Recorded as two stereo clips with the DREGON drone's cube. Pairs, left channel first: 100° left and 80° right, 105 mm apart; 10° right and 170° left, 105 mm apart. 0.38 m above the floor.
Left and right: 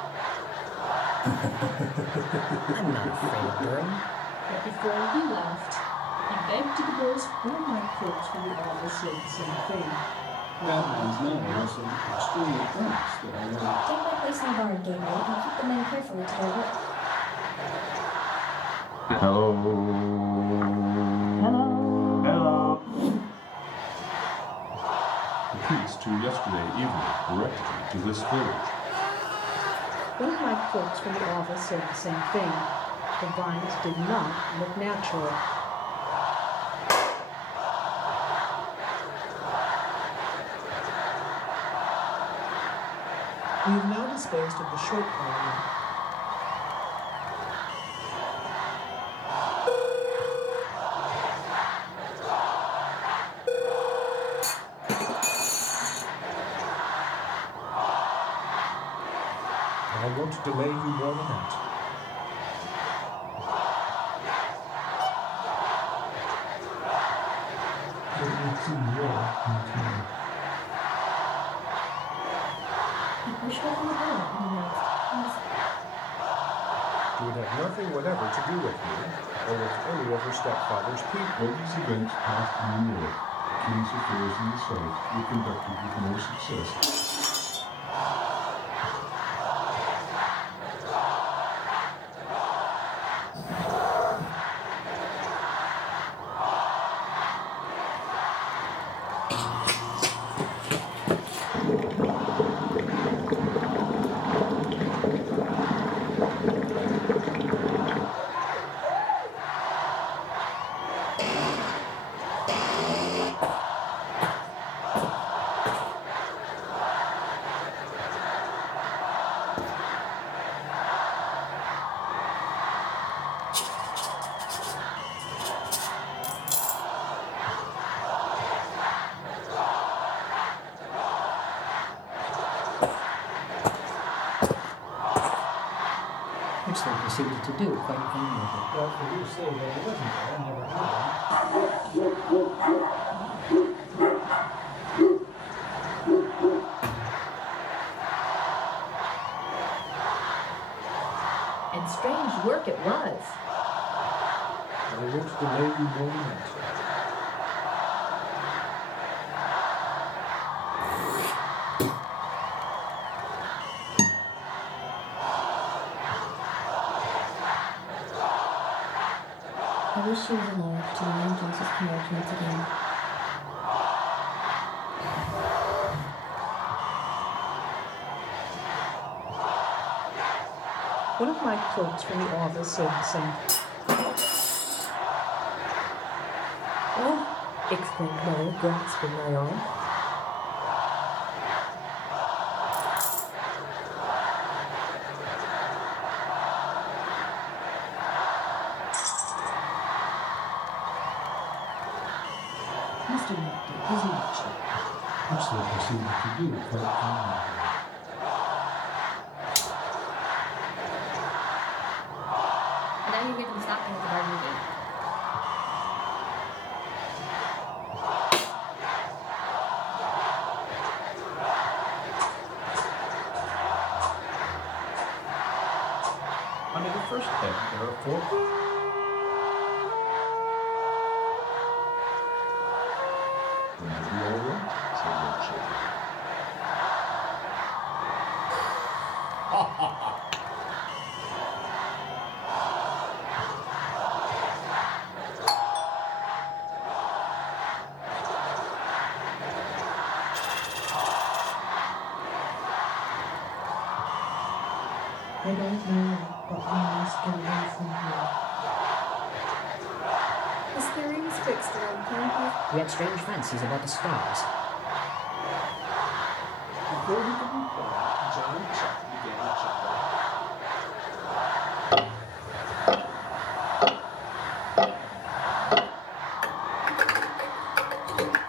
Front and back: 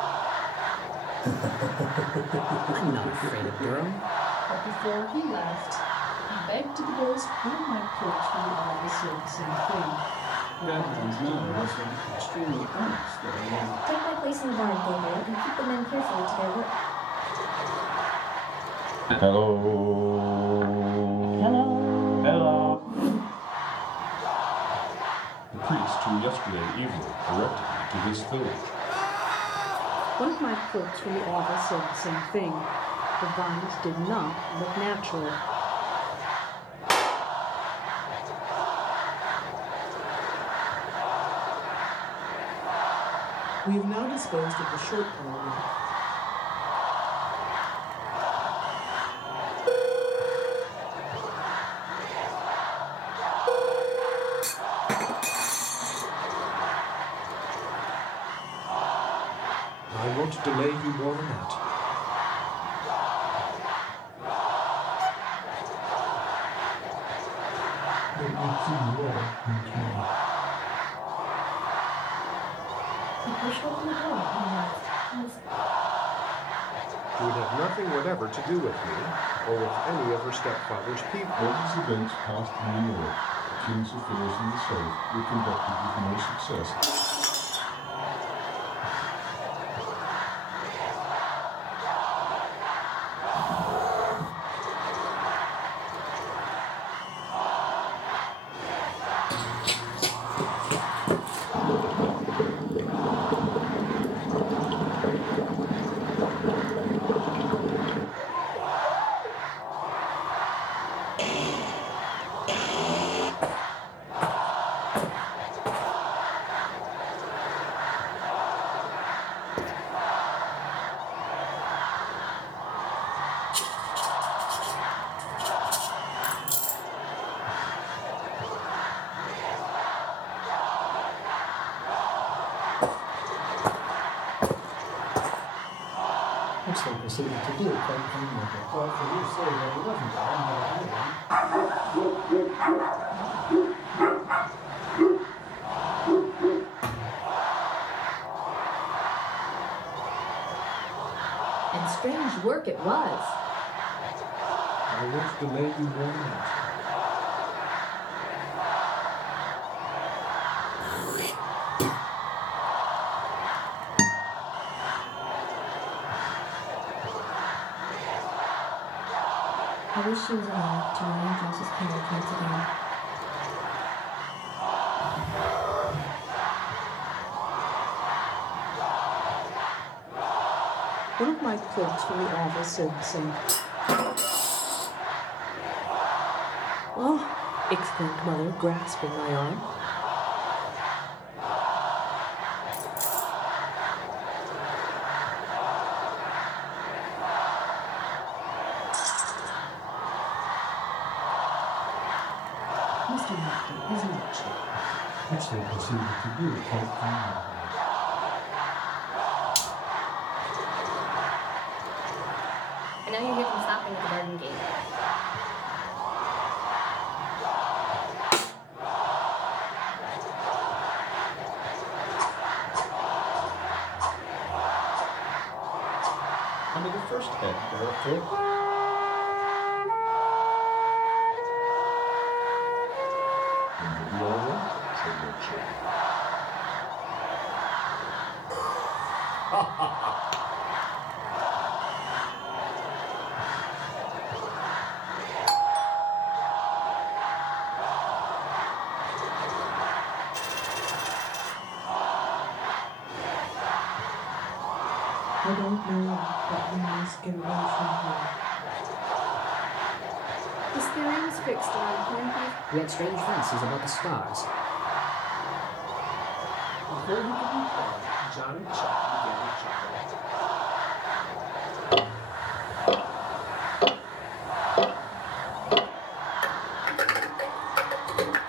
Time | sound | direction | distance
1.2 | laughter | 140° right | 1.3 m
2.7 | a man speaking | 135° left | 0.8 m
4.5 | a woman speaking | 60° right | 2.5 m
7.4 | a woman speaking | 60° right | 3.5 m
10.7 | a man speaking | 60° right | 4.5 m
13.9 | a woman speaking | 65° right | 1.5 m
19.1 | singing | 155° left | 0.5 m
22.9 | a whoosh | 85° right | 2.5 m
25.5 | a man speaking | 35° right | 1.8 m
28.8 | crying | 100° right | 1.3 m
30.2 | a woman speaking | 40° left | 0.8 m
36.9 | a clap | 75° left | 0.6 m
43.6 | a woman speaking | 165° left | 1.1 m
49.7 | a phone ringing | 155° left | 0.5 m
54.4 | a clunk | 85° left | 1.0 m
59.9 | a man speaking | 95° right | 1.1 m
65.0 | a violin | 125° right | 0.8 m
68.2 | a man speaking | 165° left | 3 m
73.3 | a woman speaking | 85° right | 3.5 m
77.2 | a man speaking | 80° right | 0.9 m
81.4 | a man speaking | 175° left | 3 m
86.8 | breaking glass | 75° right | 3.5 m
93.3 | a cat meowing | 165° left | 2 m
99.3 | running footsteps | 20° left | 0.6 m
101.5 | boiling | 15° left | 1.3 m
108.2 | a bird | 45° right | 5 m
111.2 | a blender | 25° right | 1.7 m
113.4 | footsteps | 120° right | 1.5 m
119.6 | writing | 135° right | 0.7 m
123.5 | writing | 150° left | 1.6 m
126.2 | keys jangling | 5° left | 1.0 m
132.8 | footsteps | 130° left | 1.1 m
136.7 | a man speaking | 15° left | 1.7 m
138.7 | a man speaking | 95° right | 4 m
141.3 | a dog barking | 90° left | 1.6 m
146.8 | a thud | 60° right | 4.5 m
151.7 | a woman speaking | 165° left | 1.1 m
154.9 | a man speaking | 75° right | 4 m
160.8 | throat clearing | 40° right | 5 m
164.0 | a guitar | 90° right | 1.7 m
169.9 | a woman speaking | 75° right | 4 m
175.0 | a cat meowing | 110° right | 3 m
181.2 | a woman speaking | 5° right | 0.9 m
183.5 | a clunk | 50° right | 4 m
187.0 | a woman speaking | 85° left | 0.9 m
192.7 | keys jangling | 50° left | 1.2 m
198.9 | keys jangling | 140° left | 1.0 m
203.1 | a woman speaking | 130° left | 2 m
205.3 | a man speaking | 120° left | 2 m
209.6 | frying | 20° right | 1.6 m
213.0 | a woman speaking | 125° right | 1.5 m
218.3 | a snare drum | 35° left | 0.9 m
222.2 | a whoosh | 55° right | 3.5 m
226.7 | a man speaking | 15° right | 1.8 m
228.3 | a flute | 85° right | 1.1 m
233.8 | a man speaking | 40° right | 2 m
238.5 | laughter | 70° right | 2.5 m
240.3 | tapping | 5° right | 1.3 m
245.5 | a doorbell | 165° left | 3 m
250.3 | a dropped coin | 70° right | 4.5 m
255.4 | a woman speaking | 45° right | 1.2 m
260.7 | a woman speaking | 70° right | 1.0 m
262.7 | a man speaking | straight ahead | 0.8 m
266.9 | a man speaking | 55° right | 4 m
271.9 | ticking | 30° right | 0.6 m
276.4 | typing on a keyboard | 40° right | 2.5 m